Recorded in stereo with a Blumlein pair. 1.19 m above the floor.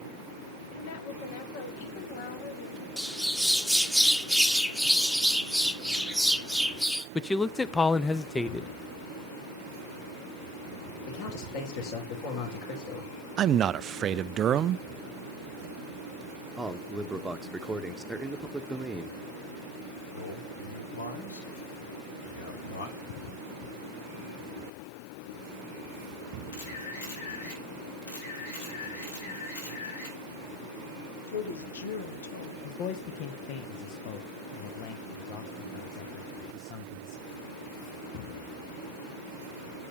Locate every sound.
0.7 s a woman speaking: 55° left, 3 m
3.0 s a bird: 5° left, 1.5 m
7.2 s a man speaking: 10° left, 0.7 m
11.1 s a man speaking: 50° left, 5 m
13.4 s a man speaking: 25° right, 0.6 m
16.6 s a man speaking: 5° right, 1.3 m
20.1 s a man speaking: 70° left, 4.5 m
26.5 s a camera shutter: 70° left, 7 m
31.3 s a woman speaking: 65° left, 1.8 m
32.6 s a man speaking: 45° left, 1.4 m